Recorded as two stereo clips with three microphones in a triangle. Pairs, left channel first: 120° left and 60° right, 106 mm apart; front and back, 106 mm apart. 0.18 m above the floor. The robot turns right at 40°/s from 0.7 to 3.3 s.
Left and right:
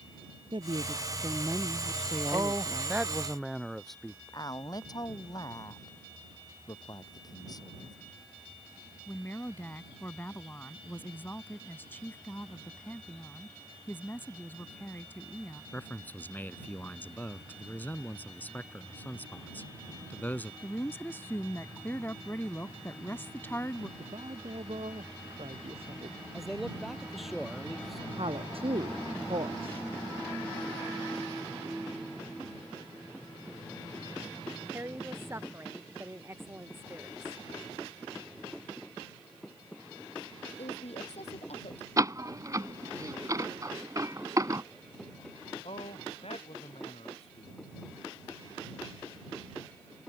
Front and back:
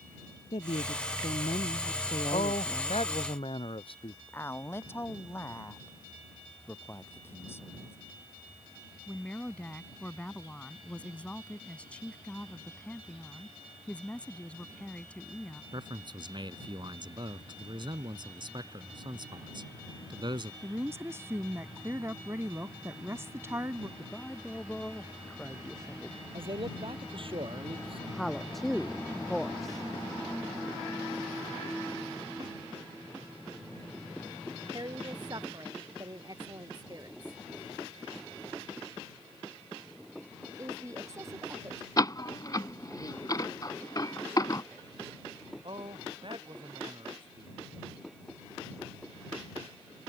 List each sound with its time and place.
0.5 s a woman speaking: 25° right; by 3.1 s 75° left
2.3 s a man speaking: 5° right; by 4.2 s 30° left
4.3 s a man speaking: 70° left
9.1 s a woman speaking: 65° left
15.7 s a man speaking: 175° right
20.6 s a woman speaking: 160° left
24.0 s a man speaking: 85° right
26.3 s a man speaking: 150° right
28.1 s a woman speaking: 90° right
34.7 s a woman speaking: 125° right
40.6 s a woman speaking: 120° left
42.0 s a door slam: 25° right
45.6 s a man speaking: 140° left